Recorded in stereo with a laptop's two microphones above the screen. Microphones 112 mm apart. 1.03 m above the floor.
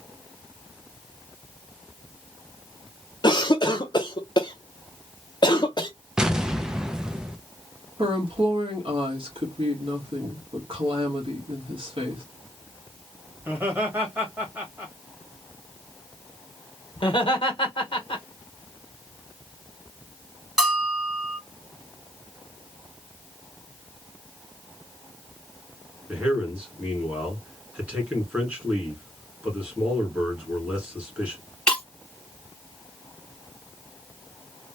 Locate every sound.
3.2 s a cough: 40° left (ahead or behind), 0.6 m
6.2 s an explosion: 5° right (ahead or behind), 0.5 m
8.0 s a woman speaking: 55° right (ahead or behind), 1.3 m
13.4 s laughter: 20° right (ahead or behind), 1.5 m
17.0 s laughter: 50° left (ahead or behind), 1.2 m
20.6 s a bell: 5° right (ahead or behind), 1.4 m
26.1 s a man speaking: 15° right (ahead or behind), 1.8 m
31.7 s breaking glass: 10° left (ahead or behind), 1.1 m